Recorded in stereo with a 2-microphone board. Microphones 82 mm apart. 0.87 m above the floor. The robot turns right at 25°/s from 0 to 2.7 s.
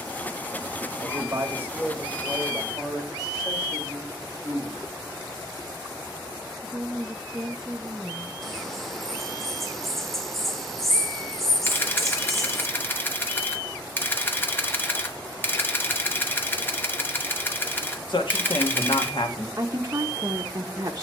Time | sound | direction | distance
1.0 | a man speaking | 50° right | 1.3 m
2.8 | a man speaking | 35° left (ahead or behind) | 5.5 m
6.6 | a woman speaking | 5° right (ahead or behind) | 0.5 m
8.4 | a bird | centre (ahead or behind) | 1.1 m
11.7 | a camera shutter | 25° left (ahead or behind) | 0.8 m
18.1 | a woman speaking | 65° left (ahead or behind) | 1.2 m
19.6 | a woman speaking | 35° right (ahead or behind) | 0.6 m